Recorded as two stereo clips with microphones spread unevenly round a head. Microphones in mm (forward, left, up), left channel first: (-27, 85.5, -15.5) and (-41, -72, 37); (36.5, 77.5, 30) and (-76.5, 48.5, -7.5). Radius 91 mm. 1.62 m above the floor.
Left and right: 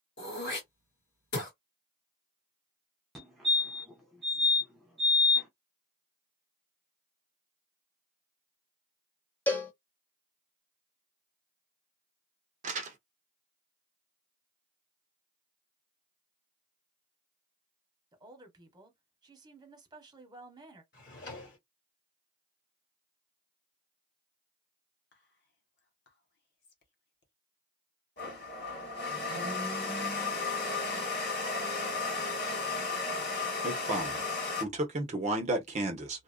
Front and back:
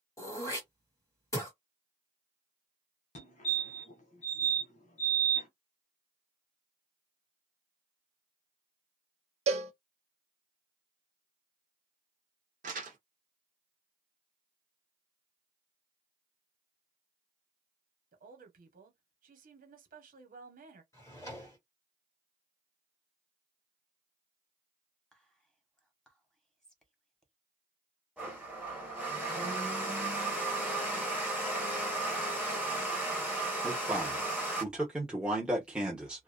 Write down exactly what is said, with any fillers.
To older people, she seemed an especially well-mannered. With fun, who took him to Wyandotte, Kansas,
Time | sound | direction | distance
0.2 | throat clearing | 55° left | 2.0 m
3.1 | a fire alarm | 15° left | 1.0 m
9.5 | a cowbell | straight behind | 0.8 m
12.6 | crumpling | 115° right | 0.7 m
18.1 | a woman speaking | 160° right | 1.1 m
20.9 | a drawer | 50° left | 1.8 m
25.1 | whispering | 100° left | 1.6 m
28.2 | a blender | 100° left | 1.9 m
33.6 | a man speaking | 70° right | 0.9 m